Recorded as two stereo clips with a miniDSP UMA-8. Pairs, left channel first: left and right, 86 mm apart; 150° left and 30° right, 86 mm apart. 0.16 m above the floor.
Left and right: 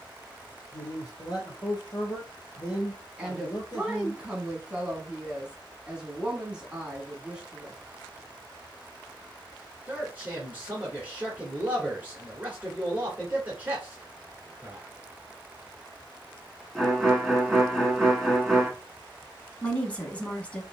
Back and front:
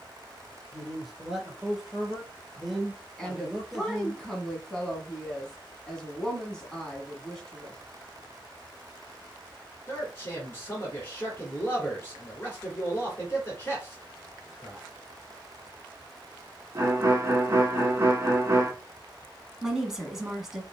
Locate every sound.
0.7 s a man speaking: 55° left, 2.5 m
3.2 s a woman speaking: 145° right, 1.4 m
9.9 s a man speaking: 155° right, 1.7 m
16.8 s a violin: 5° left, 1.3 m
19.6 s a woman speaking: 45° left, 1.1 m